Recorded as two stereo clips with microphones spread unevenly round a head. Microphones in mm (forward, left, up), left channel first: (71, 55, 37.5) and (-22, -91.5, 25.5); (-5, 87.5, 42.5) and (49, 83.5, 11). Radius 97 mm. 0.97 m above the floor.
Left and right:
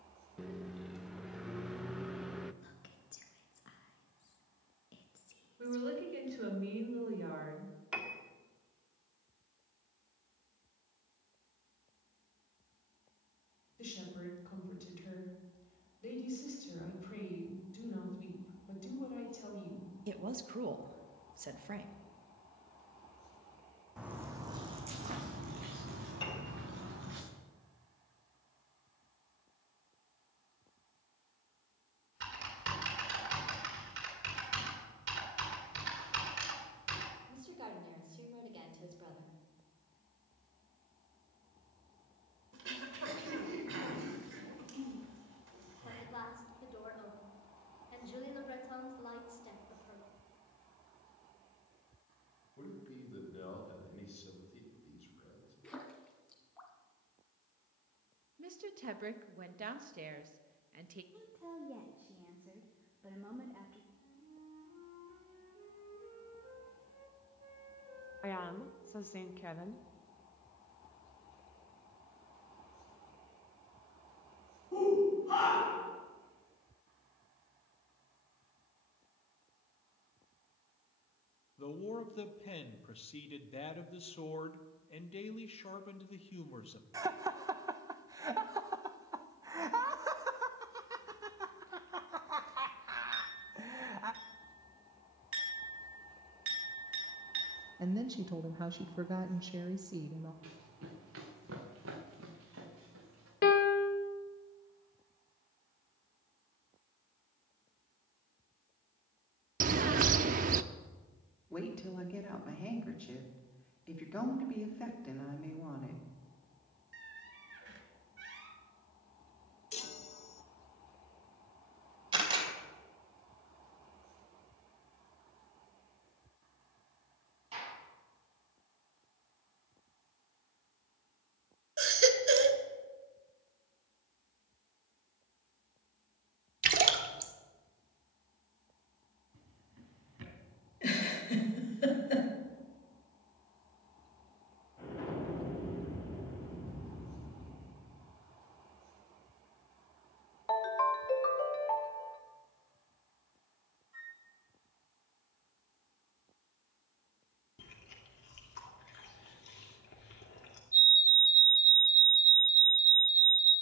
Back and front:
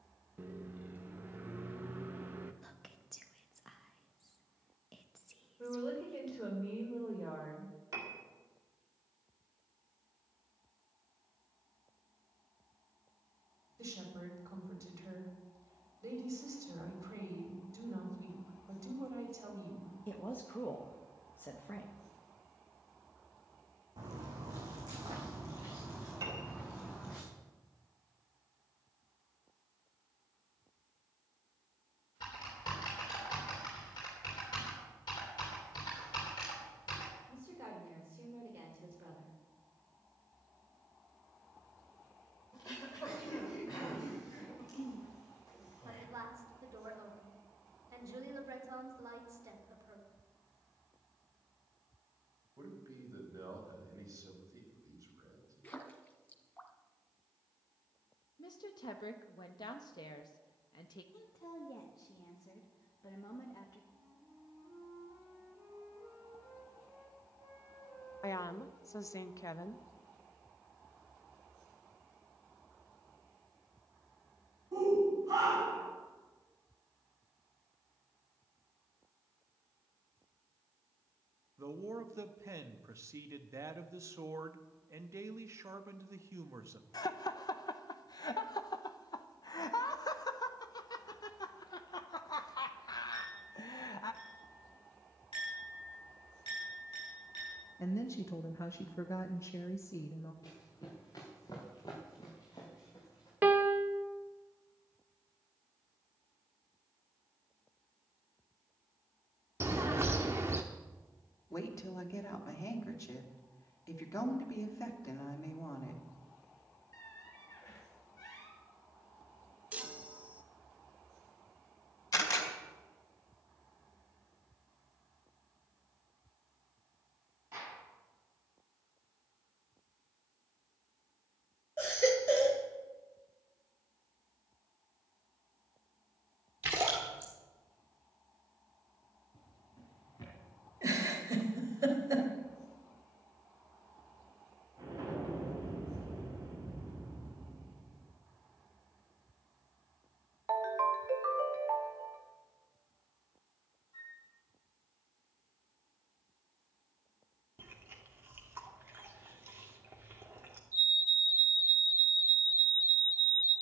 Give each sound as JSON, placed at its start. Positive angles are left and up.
{"t": 0.4, "sound": "a microwave", "azimuth_deg": -35, "distance_m": 0.8}
{"t": 2.6, "sound": "whispering", "azimuth_deg": 75, "distance_m": 1.3}
{"t": 5.6, "sound": "a woman speaking", "azimuth_deg": -100, "distance_m": 3.5}
{"t": 7.9, "sound": "a piano", "azimuth_deg": -40, "distance_m": 2.0}
{"t": 13.8, "sound": "a woman speaking", "azimuth_deg": 10, "distance_m": 5.0}
{"t": 20.1, "sound": "a woman speaking", "azimuth_deg": -100, "distance_m": 1.4}
{"t": 24.0, "sound": "footsteps", "azimuth_deg": -35, "distance_m": 2.5}
{"t": 26.2, "sound": "a piano", "azimuth_deg": -5, "distance_m": 4.0}
{"t": 32.2, "sound": "typing on a keyboard", "azimuth_deg": -140, "distance_m": 4.0}
{"t": 37.3, "sound": "a woman speaking", "azimuth_deg": -60, "distance_m": 3.5}
{"t": 42.5, "sound": "throat clearing", "azimuth_deg": -120, "distance_m": 3.0}
{"t": 45.9, "sound": "a woman speaking", "azimuth_deg": -5, "distance_m": 3.5}
{"t": 52.6, "sound": "a man speaking", "azimuth_deg": 5, "distance_m": 4.5}
{"t": 55.6, "sound": "a splash", "azimuth_deg": 140, "distance_m": 1.9}
{"t": 58.4, "sound": "a woman speaking", "azimuth_deg": -160, "distance_m": 1.0}
{"t": 61.1, "sound": "a woman speaking", "azimuth_deg": 160, "distance_m": 1.8}
{"t": 63.9, "sound": "a flute", "azimuth_deg": -70, "distance_m": 9.0}
{"t": 68.2, "sound": "a woman speaking", "azimuth_deg": 140, "distance_m": 0.7}
{"t": 74.7, "sound": "a shout", "azimuth_deg": -10, "distance_m": 9.0}
{"t": 81.6, "sound": "a man speaking", "azimuth_deg": 0, "distance_m": 1.2}
{"t": 86.9, "sound": "laughter", "azimuth_deg": 180, "distance_m": 0.9}
{"t": 93.1, "sound": "a clink", "azimuth_deg": -135, "distance_m": 5.0}
{"t": 97.8, "sound": "a woman speaking", "azimuth_deg": -135, "distance_m": 0.9}
{"t": 100.4, "sound": "running footsteps", "azimuth_deg": -135, "distance_m": 3.5}
{"t": 103.4, "sound": "a piano", "azimuth_deg": 30, "distance_m": 1.2}
{"t": 109.6, "sound": "a bird", "azimuth_deg": -95, "distance_m": 0.6}
{"t": 111.5, "sound": "a woman speaking", "azimuth_deg": 140, "distance_m": 2.5}
{"t": 116.9, "sound": "a squeak", "azimuth_deg": -155, "distance_m": 1.7}
{"t": 119.7, "sound": "a chime", "azimuth_deg": 10, "distance_m": 1.0}
{"t": 122.1, "sound": "a camera shutter", "azimuth_deg": 170, "distance_m": 2.5}
{"t": 127.5, "sound": "a gunshot", "azimuth_deg": -65, "distance_m": 9.0}
{"t": 131.8, "sound": "a baby crying", "azimuth_deg": -120, "distance_m": 1.4}
{"t": 136.6, "sound": "a splash", "azimuth_deg": -80, "distance_m": 1.4}
{"t": 139.3, "sound": "a drawer", "azimuth_deg": -130, "distance_m": 3.0}
{"t": 140.8, "sound": "a giggle", "azimuth_deg": 15, "distance_m": 3.5}
{"t": 144.8, "sound": "an explosion", "azimuth_deg": -10, "distance_m": 7.0}
{"t": 150.5, "sound": "a ringtone", "azimuth_deg": -10, "distance_m": 1.2}
{"t": 153.9, "sound": "a flute", "azimuth_deg": -145, "distance_m": 4.0}
{"t": 157.6, "sound": "chewing", "azimuth_deg": 35, "distance_m": 2.5}
{"t": 160.7, "sound": "a fire alarm", "azimuth_deg": -45, "distance_m": 7.0}